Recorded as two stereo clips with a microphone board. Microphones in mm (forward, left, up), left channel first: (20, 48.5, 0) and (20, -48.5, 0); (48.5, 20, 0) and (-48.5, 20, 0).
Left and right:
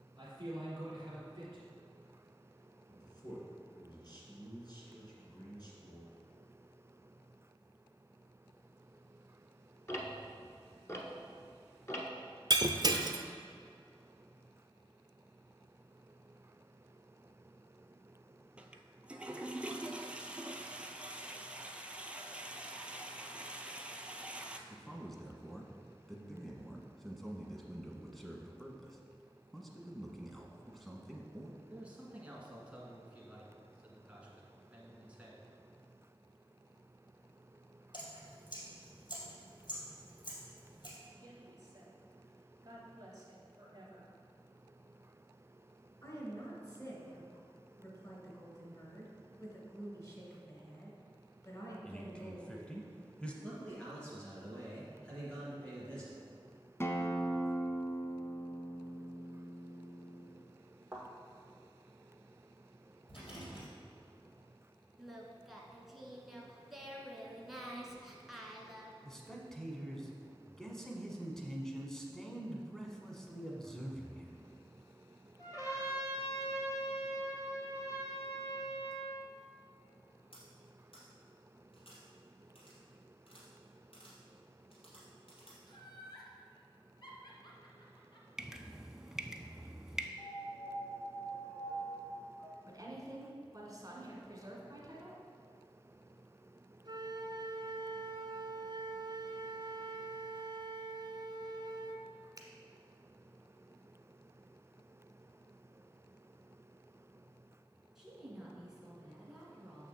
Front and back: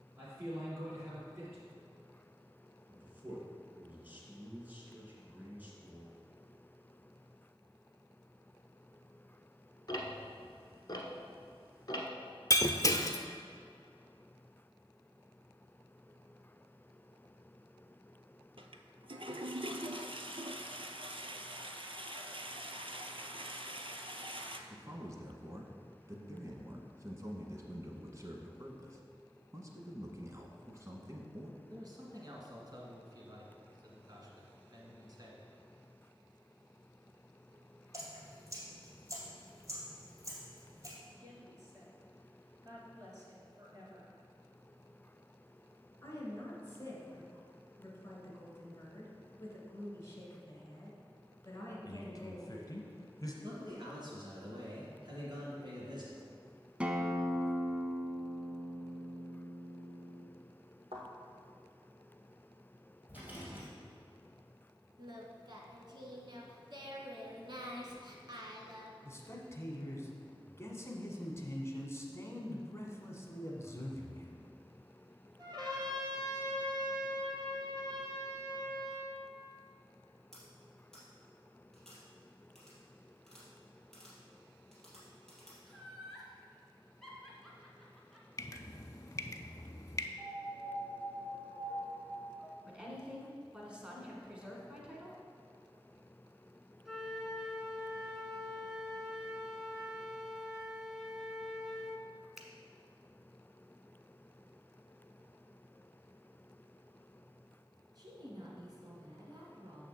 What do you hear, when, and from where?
0.2 s a man speaking: 125° right, 2.5 m
2.9 s a man speaking: 115° left, 2 m
9.9 s ticking: 35° left, 1.1 m
12.5 s breaking glass: 50° right, 0.6 m
18.6 s a toilet flushing: 170° right, 0.6 m
24.7 s a man speaking: 175° left, 1.1 m
31.6 s a man speaking: 160° right, 1.6 m
37.9 s dripping: 125° left, 2.5 m
41.1 s a woman speaking: 135° right, 2.5 m
46.0 s a woman speaking: 50° left, 2.5 m
51.9 s a man speaking: 15° left, 1.3 m
53.4 s a man speaking: 165° left, 2.5 m
56.8 s a guitar: 115° left, 0.6 m
60.9 s a thud: 170° right, 2.5 m
63.1 s a rattle: 105° left, 3 m
65.0 s singing: straight behind, 1.0 m
69.0 s a man speaking: 10° left, 1.1 m
75.4 s a trumpet: 140° left, 2.0 m
80.3 s cutlery clinking: 85° left, 3 m
85.7 s laughter: 85° left, 2.5 m
88.4 s dripping: 10° right, 0.5 m
90.2 s a piano: 125° left, 1.3 m
92.7 s a woman speaking: 105° right, 1.7 m
96.8 s a flute: 95° right, 0.9 m
102.4 s a finger snap: 95° right, 1.2 m
108.0 s a woman speaking: 170° right, 2 m